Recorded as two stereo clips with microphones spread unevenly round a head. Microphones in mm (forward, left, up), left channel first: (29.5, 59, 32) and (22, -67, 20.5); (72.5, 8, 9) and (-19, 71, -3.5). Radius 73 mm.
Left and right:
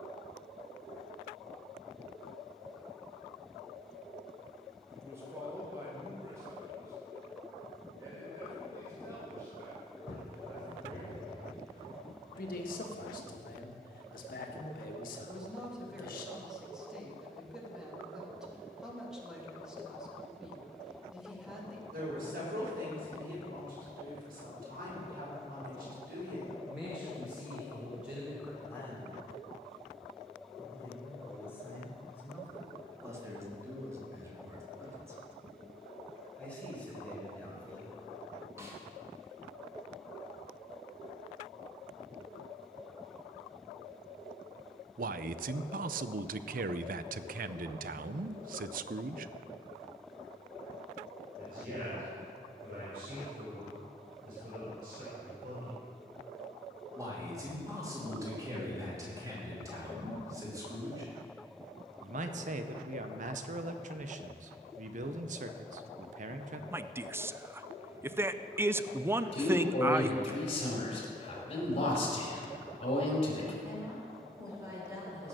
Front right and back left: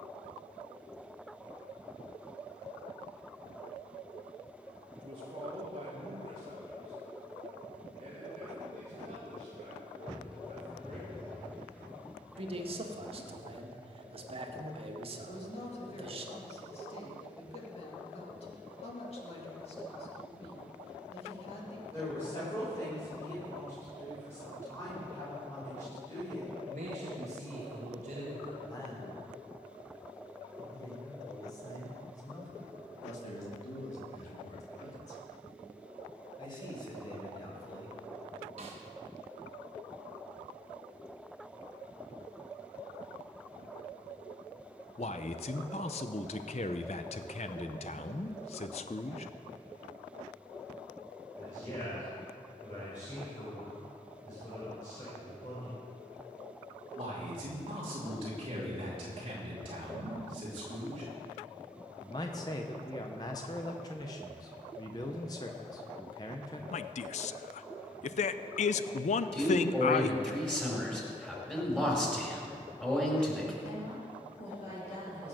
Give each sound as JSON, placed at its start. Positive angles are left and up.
{"t": 5.0, "sound": "a man speaking", "azimuth_deg": -165, "distance_m": 1.3}
{"t": 10.1, "sound": "footsteps", "azimuth_deg": 55, "distance_m": 4.0}
{"t": 12.4, "sound": "a man speaking", "azimuth_deg": 115, "distance_m": 1.6}
{"t": 15.3, "sound": "a woman speaking", "azimuth_deg": -10, "distance_m": 3.0}
{"t": 21.9, "sound": "a woman speaking", "azimuth_deg": -110, "distance_m": 5.5}
{"t": 26.7, "sound": "a man speaking", "azimuth_deg": -175, "distance_m": 1.7}
{"t": 28.6, "sound": "a man speaking", "azimuth_deg": 15, "distance_m": 3.5}
{"t": 33.0, "sound": "a man speaking", "azimuth_deg": -25, "distance_m": 2.5}
{"t": 36.4, "sound": "a man speaking", "azimuth_deg": 10, "distance_m": 5.5}
{"t": 38.6, "sound": "a snare drum", "azimuth_deg": -165, "distance_m": 1.1}
{"t": 45.0, "sound": "a man speaking", "azimuth_deg": -85, "distance_m": 0.5}
{"t": 51.4, "sound": "a man speaking", "azimuth_deg": -100, "distance_m": 5.5}
{"t": 57.0, "sound": "a man speaking", "azimuth_deg": -160, "distance_m": 3.0}
{"t": 62.0, "sound": "a man speaking", "azimuth_deg": -100, "distance_m": 0.9}
{"t": 66.7, "sound": "a man speaking", "azimuth_deg": -25, "distance_m": 0.6}
{"t": 69.3, "sound": "a man speaking", "azimuth_deg": 45, "distance_m": 4.5}
{"t": 73.6, "sound": "a woman speaking", "azimuth_deg": -20, "distance_m": 5.0}